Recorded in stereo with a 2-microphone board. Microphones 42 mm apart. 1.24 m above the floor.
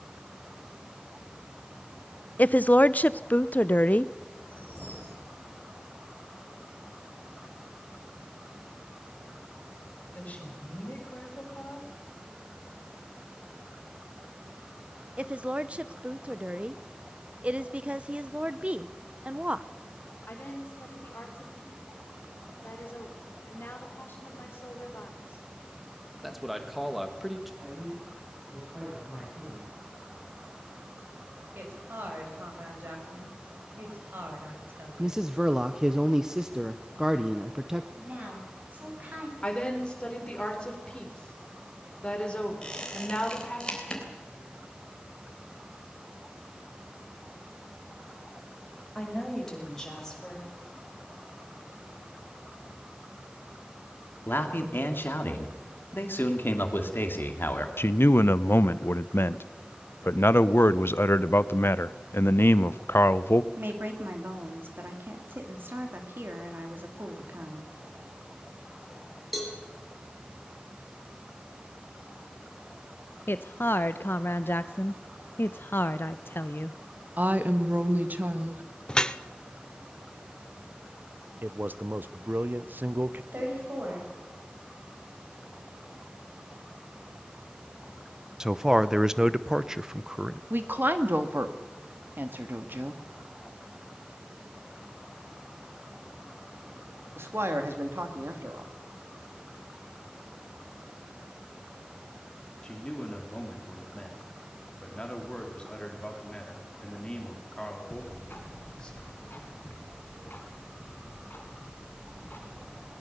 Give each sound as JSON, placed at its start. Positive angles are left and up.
{"t": 2.4, "sound": "a woman speaking", "side_deg": 40, "distance_m": 0.6}
{"t": 4.5, "sound": "a whoosh", "side_deg": -70, "distance_m": 7.0}
{"t": 10.1, "sound": "a woman speaking", "side_deg": 35, "distance_m": 5.5}
{"t": 15.2, "sound": "a woman speaking", "side_deg": -30, "distance_m": 0.8}
{"t": 20.3, "sound": "a woman speaking", "side_deg": 60, "distance_m": 4.5}
{"t": 26.2, "sound": "a man speaking", "side_deg": -5, "distance_m": 2.0}
{"t": 27.6, "sound": "a man speaking", "side_deg": -25, "distance_m": 7.0}
{"t": 31.6, "sound": "a woman speaking", "side_deg": -65, "distance_m": 5.0}
{"t": 35.0, "sound": "a man speaking", "side_deg": -15, "distance_m": 0.9}
{"t": 38.0, "sound": "a woman speaking", "side_deg": -45, "distance_m": 7.0}
{"t": 39.4, "sound": "a woman speaking", "side_deg": 25, "distance_m": 4.5}
{"t": 42.6, "sound": "a squeak", "side_deg": 20, "distance_m": 3.5}
{"t": 49.0, "sound": "a woman speaking", "side_deg": 10, "distance_m": 6.5}
{"t": 54.3, "sound": "a man speaking", "side_deg": 60, "distance_m": 2.5}
{"t": 57.8, "sound": "a man speaking", "side_deg": 75, "distance_m": 0.7}
{"t": 63.6, "sound": "a woman speaking", "side_deg": -60, "distance_m": 2.5}
{"t": 69.3, "sound": "a cowbell", "side_deg": 0, "distance_m": 4.5}
{"t": 73.3, "sound": "a woman speaking", "side_deg": 60, "distance_m": 0.6}
{"t": 77.2, "sound": "a woman speaking", "side_deg": -45, "distance_m": 1.4}
{"t": 78.9, "sound": "dripping", "side_deg": 20, "distance_m": 0.6}
{"t": 81.4, "sound": "a man speaking", "side_deg": -50, "distance_m": 0.7}
{"t": 83.3, "sound": "a woman speaking", "side_deg": -55, "distance_m": 6.0}
{"t": 88.4, "sound": "a man speaking", "side_deg": -15, "distance_m": 0.8}
{"t": 90.5, "sound": "a woman speaking", "side_deg": -55, "distance_m": 1.6}
{"t": 97.2, "sound": "a man speaking", "side_deg": -80, "distance_m": 2.5}
{"t": 102.6, "sound": "a man speaking", "side_deg": 20, "distance_m": 3.5}
{"t": 107.9, "sound": "ticking", "side_deg": 55, "distance_m": 3.5}